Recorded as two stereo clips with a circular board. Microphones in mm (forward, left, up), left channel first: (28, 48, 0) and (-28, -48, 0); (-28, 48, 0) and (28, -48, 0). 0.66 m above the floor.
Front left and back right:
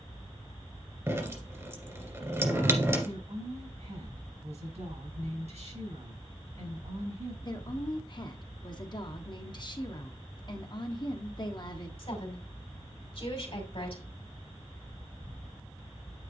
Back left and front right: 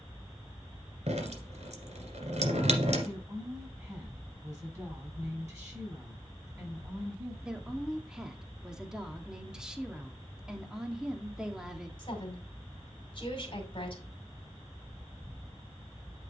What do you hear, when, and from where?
1.1 s dripping: 55° right, 2.0 m
3.0 s a woman speaking: 120° right, 5.5 m
7.4 s a woman speaking: 25° left, 1.1 m
12.0 s a woman speaking: 85° left, 2.5 m